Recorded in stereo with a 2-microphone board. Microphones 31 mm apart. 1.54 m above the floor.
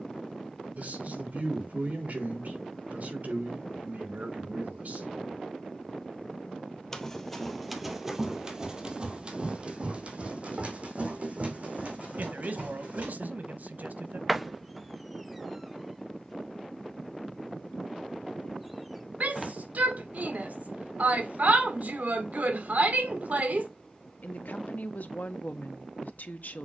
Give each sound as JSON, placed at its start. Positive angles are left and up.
{"t": 0.8, "sound": "a man speaking", "side_deg": -60, "distance_m": 3.5}
{"t": 6.9, "sound": "running footsteps", "side_deg": 20, "distance_m": 1.6}
{"t": 12.2, "sound": "a man speaking", "side_deg": -70, "distance_m": 1.1}
{"t": 14.3, "sound": "a door slam", "side_deg": -5, "distance_m": 0.6}
{"t": 19.2, "sound": "a shout", "side_deg": -60, "distance_m": 2.0}
{"t": 24.2, "sound": "a woman speaking", "side_deg": 70, "distance_m": 1.0}